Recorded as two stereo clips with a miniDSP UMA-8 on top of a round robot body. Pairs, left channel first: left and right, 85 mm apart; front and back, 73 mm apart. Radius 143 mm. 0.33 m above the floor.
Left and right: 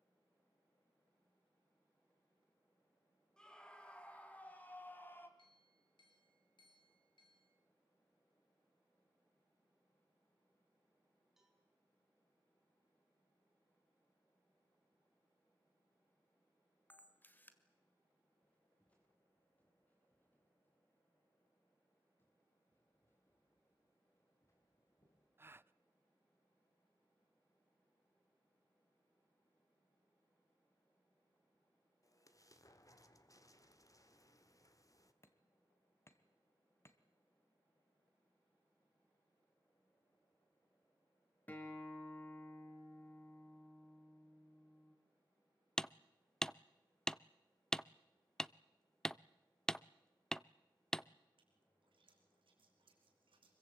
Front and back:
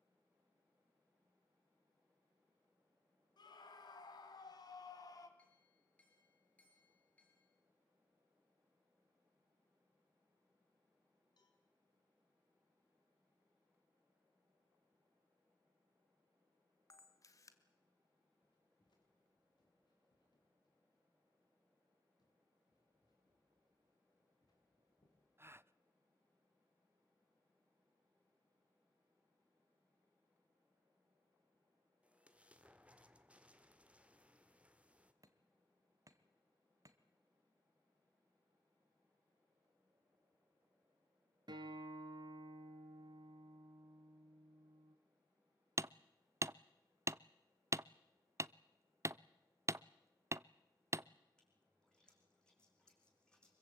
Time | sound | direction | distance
3.4 | a scream | 10° left | 3 m
5.4 | a clink | 70° left | 5 m
11.4 | a cowbell | 5° right | 4.5 m
16.9 | a camera shutter | 25° left | 1.8 m
18.4 | footsteps | 15° left | 5.5 m
25.4 | a gasp | 140° right | 0.5 m
32.0 | an explosion | 110° left | 1.7 m
35.2 | hammering | 145° left | 1.5 m
41.5 | a guitar | 160° left | 2.5 m
45.8 | hammering | 170° left | 0.5 m
51.4 | a splash | 80° right | 4 m